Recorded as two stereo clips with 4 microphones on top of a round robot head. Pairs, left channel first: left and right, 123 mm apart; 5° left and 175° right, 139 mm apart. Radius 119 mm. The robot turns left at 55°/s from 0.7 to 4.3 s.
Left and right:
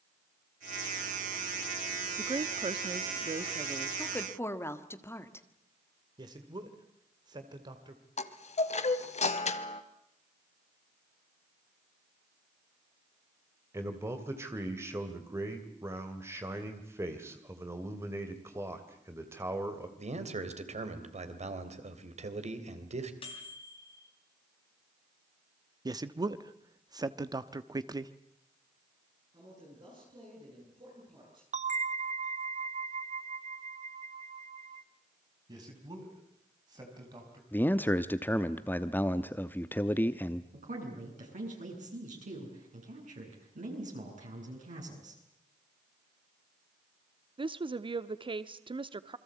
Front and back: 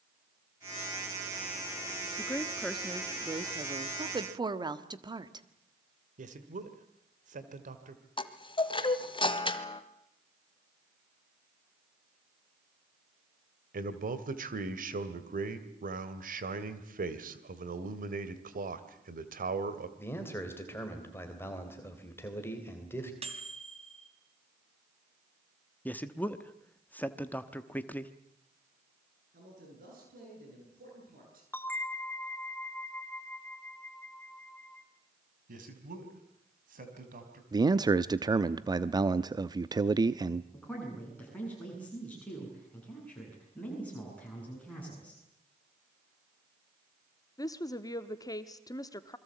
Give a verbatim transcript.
The great personage rose heavily. Who could poor Ralph depart? Yes, it would, said the doctor. And above the tree shone the great, round, shining face of an illuminated clock in the tower of... The answer is determined by the balance of utility and diff... Yes, it would, said the doctor quickly. Hamilton thus played an important part. Yes, it would, said the doctor. The answer is determined by the balance of utility and... Accordingly, the French laid siege to and captured many small towns and castles. This was a view of the case to Mister Car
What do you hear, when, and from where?
2.2 s a woman speaking: 50° right, 0.9 m; by 3.9 s 145° right, 0.9 m
4.0 s a woman speaking: 165° left, 1.5 m; by 5.5 s 150° left, 1.5 m
6.2 s a man speaking: 145° right, 1.9 m
8.2 s a chime: 60° left, 1.4 m
13.7 s a man speaking: 160° right, 2.5 m
20.0 s a man speaking: 70° right, 3.5 m
23.2 s a microwave: 140° left, 3 m
25.9 s a man speaking: 65° right, 1.0 m
29.3 s a man speaking: 150° right, 10 m
31.5 s a bell: 70° right, 0.9 m
35.5 s a man speaking: 150° right, 4.5 m
37.5 s a man speaking: 155° left, 0.8 m
40.5 s a man speaking: 75° right, 8 m
47.4 s a woman speaking: 55° right, 1.0 m